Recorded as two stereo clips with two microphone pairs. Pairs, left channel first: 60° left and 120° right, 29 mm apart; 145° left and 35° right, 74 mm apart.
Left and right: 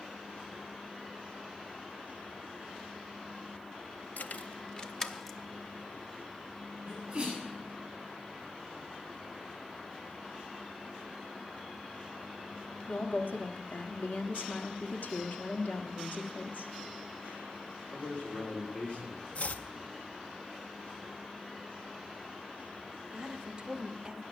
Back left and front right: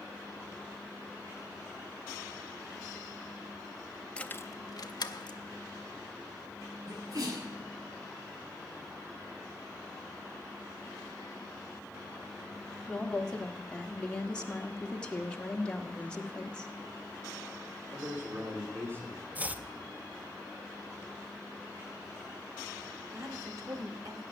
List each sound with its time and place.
4.2 s keys jangling: 70° left, 0.5 m; by 5.4 s 145° left, 1.1 m
6.9 s a sneeze: 55° right, 9 m
12.9 s a woman speaking: 65° left, 1.4 m
17.9 s a man speaking: 15° left, 2.5 m
19.4 s chopping: 30° left, 0.6 m
23.1 s a woman speaking: 60° right, 1.2 m